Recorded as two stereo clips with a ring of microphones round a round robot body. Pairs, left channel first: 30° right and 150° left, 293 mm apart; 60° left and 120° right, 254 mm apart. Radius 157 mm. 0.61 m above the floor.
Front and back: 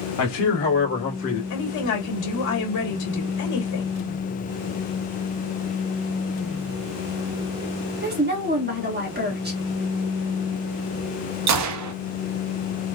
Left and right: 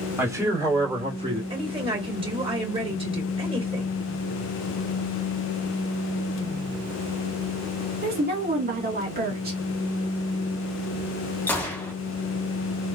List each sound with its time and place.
0.2 s a man speaking: 40° right, 1.9 m; by 1.4 s 75° right, 1.5 m
1.5 s a woman speaking: 55° right, 1.6 m
8.0 s a woman speaking: 165° right, 1.6 m
11.5 s a gunshot: 140° left, 0.6 m